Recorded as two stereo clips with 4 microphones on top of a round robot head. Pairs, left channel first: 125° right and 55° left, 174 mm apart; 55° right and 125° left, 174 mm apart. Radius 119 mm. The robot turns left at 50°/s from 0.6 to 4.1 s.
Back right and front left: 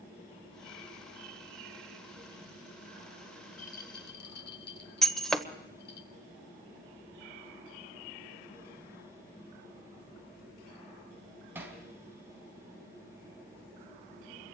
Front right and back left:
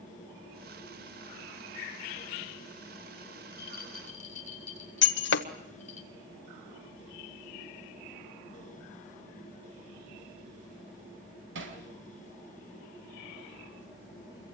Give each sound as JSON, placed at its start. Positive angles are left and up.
{"t": 3.4, "sound": "a rattle", "azimuth_deg": -70, "distance_m": 3.0}
{"t": 5.0, "sound": "breaking glass", "azimuth_deg": -35, "distance_m": 1.5}
{"t": 11.6, "sound": "hammering", "azimuth_deg": 135, "distance_m": 4.5}